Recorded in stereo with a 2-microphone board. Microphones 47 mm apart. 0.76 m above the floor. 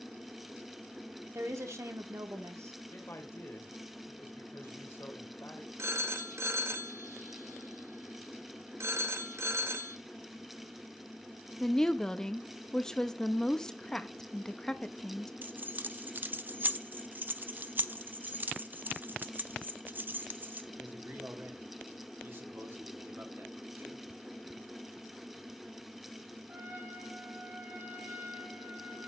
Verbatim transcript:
There is a shame of nobleness. If I did, it was because you're so emphatic. The new building, which was the most cracked and decrepit thing,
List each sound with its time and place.
1.3 s a woman speaking: 75° right (ahead or behind), 1.4 m
2.9 s a man speaking: 60° left (ahead or behind), 3 m
5.8 s a phone ringing: 70° right (ahead or behind), 1.2 m
11.6 s a woman speaking: 15° left (ahead or behind), 0.7 m
15.4 s keys jangling: 40° right (ahead or behind), 0.6 m
20.8 s a man speaking: 50° right (ahead or behind), 2 m
26.5 s a trumpet: 55° right (ahead or behind), 3 m